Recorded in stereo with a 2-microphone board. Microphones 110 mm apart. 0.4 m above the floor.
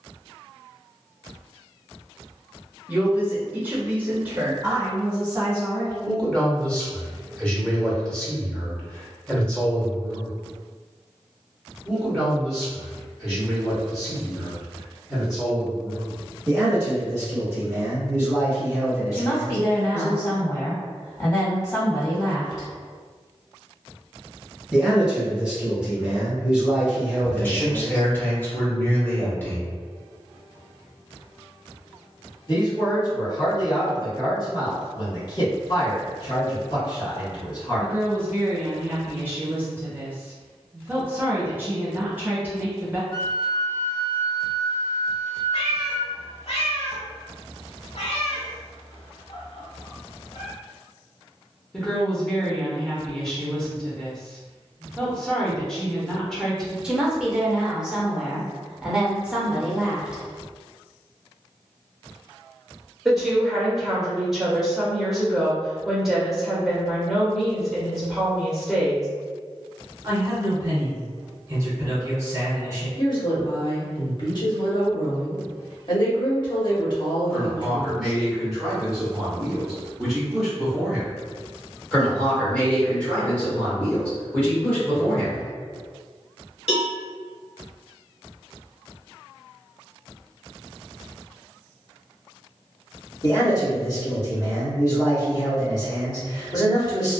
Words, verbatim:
You'll visit each of these in turn. I was a size already. We'll go down this way, as you may like to see the yard, and it's all in the road. We'll go down this way, as you may like to see the yard, and it's all in the road. The attitude of this guilty man, whose life he held in his hands. He must be there now, somewhere. And then somebody laughed. The attitude of this guilty man, whose life he held in his hands. The ship's air tanks were nearly empty. These words were hardly out of the guard's mouth when the kid fired a charge of buckshot into his heart. The girl was very unhappy as she listened to this. I felt sorry that she had not tried to make the best. The girl was very unhappy as she listened to this. I felt sorry that she had not tried to. She must be there now, somewhere. And then somebody laughed. The two had encountered each other some years ago when Dennis had been by no means in his palmy estate. I have no penny, answered Pinocchio, sad and ashamed. Years went by, and the beeches went out growing, and they grew till they were tall. Colonel Hawker made a contrivance upon wheels, which he pushed before him. Colonel Hawker made a contrivance upon wheels, which he pushed before him. The attitude of this guilty man, whose life he held in his hands, was enough to astonish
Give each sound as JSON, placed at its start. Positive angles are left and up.
{"t": 2.9, "sound": "a man speaking", "side_deg": -15, "distance_m": 1.2}
{"t": 4.6, "sound": "a woman speaking", "side_deg": -15, "distance_m": 0.9}
{"t": 6.0, "sound": "a man speaking", "side_deg": 10, "distance_m": 0.9}
{"t": 11.8, "sound": "a man speaking", "side_deg": 0, "distance_m": 1.0}
{"t": 16.5, "sound": "a man speaking", "side_deg": -15, "distance_m": 1.3}
{"t": 19.1, "sound": "a woman speaking", "side_deg": 30, "distance_m": 1.9}
{"t": 24.7, "sound": "a man speaking", "side_deg": -10, "distance_m": 1.0}
{"t": 27.2, "sound": "a man speaking", "side_deg": 20, "distance_m": 0.8}
{"t": 32.5, "sound": "a man speaking", "side_deg": 45, "distance_m": 1.8}
{"t": 37.8, "sound": "a woman speaking", "side_deg": -20, "distance_m": 1.0}
{"t": 43.1, "sound": "a flute", "side_deg": 20, "distance_m": 2.0}
{"t": 45.5, "sound": "a cat meowing", "side_deg": 65, "distance_m": 0.6}
{"t": 51.7, "sound": "a woman speaking", "side_deg": 5, "distance_m": 0.8}
{"t": 56.8, "sound": "a woman speaking", "side_deg": -5, "distance_m": 0.8}
{"t": 63.0, "sound": "a woman speaking", "side_deg": 0, "distance_m": 1.2}
{"t": 70.0, "sound": "a man speaking", "side_deg": -25, "distance_m": 1.7}
{"t": 73.0, "sound": "a woman speaking", "side_deg": 45, "distance_m": 1.2}
{"t": 77.3, "sound": "a man speaking", "side_deg": 0, "distance_m": 0.8}
{"t": 81.9, "sound": "a man speaking", "side_deg": 15, "distance_m": 1.4}
{"t": 86.7, "sound": "a cowbell", "side_deg": 70, "distance_m": 1.1}
{"t": 93.2, "sound": "a man speaking", "side_deg": 40, "distance_m": 1.0}